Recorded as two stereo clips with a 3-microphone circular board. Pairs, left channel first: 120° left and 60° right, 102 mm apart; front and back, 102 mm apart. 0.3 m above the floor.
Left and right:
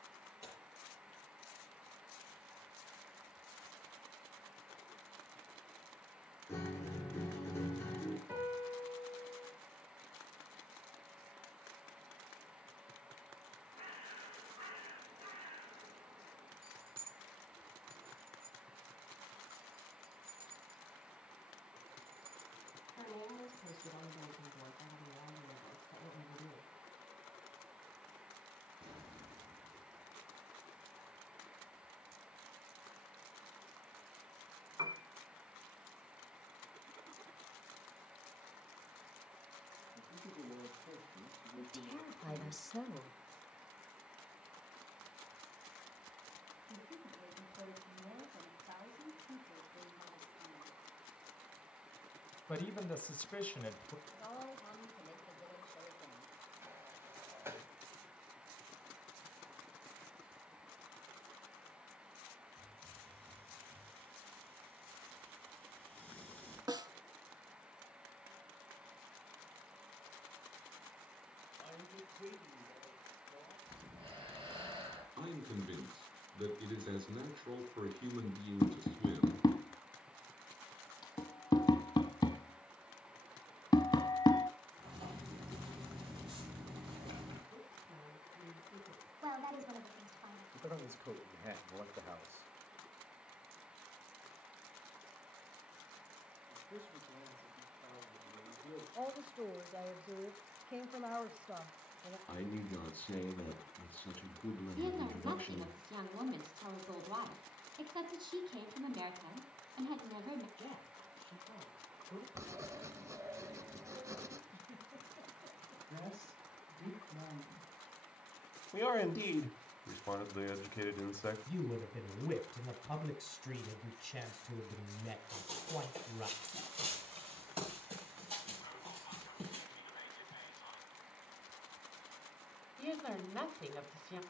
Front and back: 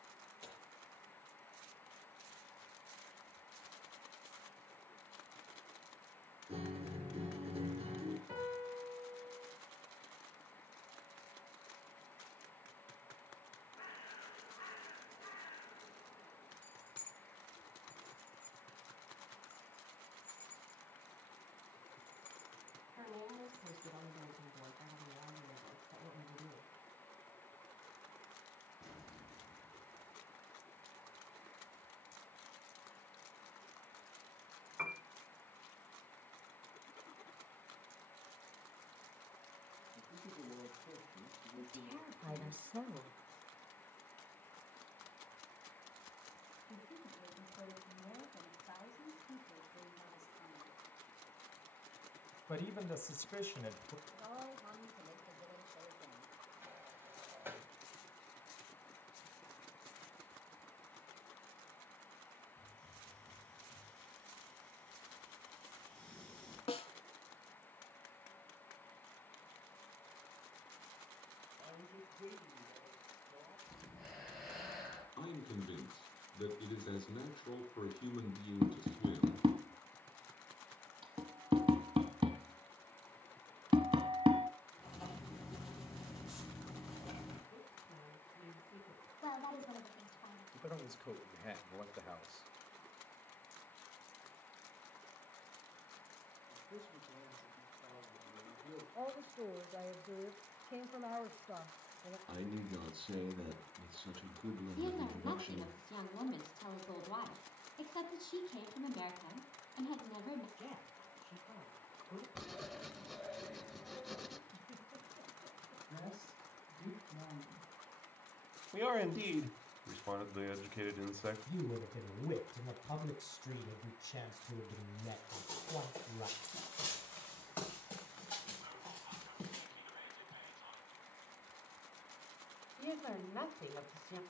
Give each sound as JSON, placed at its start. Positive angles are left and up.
{"t": 0.4, "sound": "tearing paper", "azimuth_deg": -120, "distance_m": 7.0}
{"t": 6.5, "sound": "a guitar", "azimuth_deg": -175, "distance_m": 3.5}
{"t": 8.3, "sound": "a piano", "azimuth_deg": -125, "distance_m": 5.0}
{"t": 13.8, "sound": "a bird", "azimuth_deg": -60, "distance_m": 4.0}
{"t": 16.6, "sound": "keys jangling", "azimuth_deg": -70, "distance_m": 1.6}
{"t": 23.0, "sound": "a woman speaking", "azimuth_deg": 155, "distance_m": 2.5}
{"t": 28.8, "sound": "an explosion", "azimuth_deg": -95, "distance_m": 7.0}
{"t": 34.8, "sound": "a piano", "azimuth_deg": -105, "distance_m": 1.2}
{"t": 40.0, "sound": "a man speaking", "azimuth_deg": -75, "distance_m": 6.5}
{"t": 41.6, "sound": "a woman speaking", "azimuth_deg": -145, "distance_m": 0.9}
{"t": 46.7, "sound": "a woman speaking", "azimuth_deg": -50, "distance_m": 2.5}
{"t": 52.5, "sound": "a man speaking", "azimuth_deg": 50, "distance_m": 1.1}
{"t": 54.1, "sound": "a woman speaking", "azimuth_deg": -170, "distance_m": 1.1}
{"t": 56.6, "sound": "a sliding door", "azimuth_deg": -120, "distance_m": 1.2}
{"t": 62.6, "sound": "a hiss", "azimuth_deg": -85, "distance_m": 8.5}
{"t": 66.7, "sound": "a snare drum", "azimuth_deg": -10, "distance_m": 0.6}
{"t": 71.6, "sound": "a woman speaking", "azimuth_deg": -145, "distance_m": 5.0}
{"t": 73.7, "sound": "breathing", "azimuth_deg": -90, "distance_m": 5.0}
{"t": 75.2, "sound": "a man speaking", "azimuth_deg": -30, "distance_m": 3.0}
{"t": 78.6, "sound": "tapping", "azimuth_deg": 160, "distance_m": 0.6}
{"t": 84.8, "sound": "writing", "azimuth_deg": -95, "distance_m": 5.0}
{"t": 87.5, "sound": "a woman speaking", "azimuth_deg": -20, "distance_m": 3.0}
{"t": 89.2, "sound": "a woman speaking", "azimuth_deg": -25, "distance_m": 2.0}
{"t": 90.5, "sound": "a man speaking", "azimuth_deg": -80, "distance_m": 1.2}
{"t": 96.5, "sound": "a man speaking", "azimuth_deg": -125, "distance_m": 6.0}
{"t": 99.0, "sound": "a woman speaking", "azimuth_deg": -125, "distance_m": 1.0}
{"t": 102.3, "sound": "a man speaking", "azimuth_deg": -170, "distance_m": 2.5}
{"t": 104.8, "sound": "a woman speaking", "azimuth_deg": -30, "distance_m": 2.0}
{"t": 110.6, "sound": "a man speaking", "azimuth_deg": -90, "distance_m": 8.0}
{"t": 112.3, "sound": "writing", "azimuth_deg": -90, "distance_m": 0.7}
{"t": 114.5, "sound": "a giggle", "azimuth_deg": -125, "distance_m": 4.5}
{"t": 115.9, "sound": "a woman speaking", "azimuth_deg": -50, "distance_m": 4.5}
{"t": 118.7, "sound": "a man speaking", "azimuth_deg": 145, "distance_m": 0.9}
{"t": 121.5, "sound": "a man speaking", "azimuth_deg": 20, "distance_m": 1.5}
{"t": 125.3, "sound": "running footsteps", "azimuth_deg": -65, "distance_m": 6.0}
{"t": 128.6, "sound": "whispering", "azimuth_deg": 155, "distance_m": 2.5}
{"t": 132.8, "sound": "a woman speaking", "azimuth_deg": 10, "distance_m": 1.6}